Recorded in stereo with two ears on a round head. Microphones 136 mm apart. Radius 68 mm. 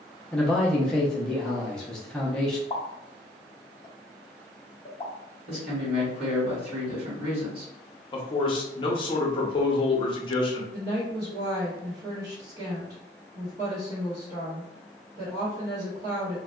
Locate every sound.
0.3 s a man speaking: 5° left (ahead or behind), 0.6 m
2.7 s a pop: 25° left (ahead or behind), 0.7 m
5.5 s a man speaking: 35° right (ahead or behind), 1.7 m
8.1 s a man speaking: 30° left (ahead or behind), 0.8 m
10.7 s a woman speaking: 25° right (ahead or behind), 1.3 m